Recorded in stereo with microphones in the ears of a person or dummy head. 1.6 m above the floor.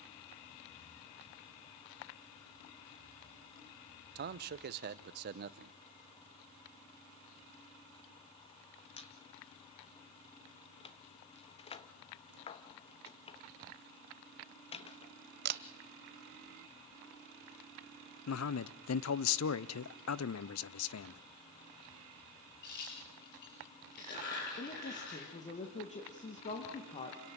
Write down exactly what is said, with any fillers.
Tom shook his head but said nothing. Muhammad then told the story to other members of his family. In the distance was a little gypsy's donkey cart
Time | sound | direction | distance
4.2 | a man speaking | 45° right (ahead or behind) | 0.7 m
9.0 | a squeak | 30° left (ahead or behind) | 1.2 m
15.4 | a camera shutter | 50° right (ahead or behind) | 0.9 m
18.3 | a man speaking | 75° left (ahead or behind) | 0.9 m
22.6 | a crack | 55° left (ahead or behind) | 9.5 m
24.6 | a woman speaking | 35° left (ahead or behind) | 2 m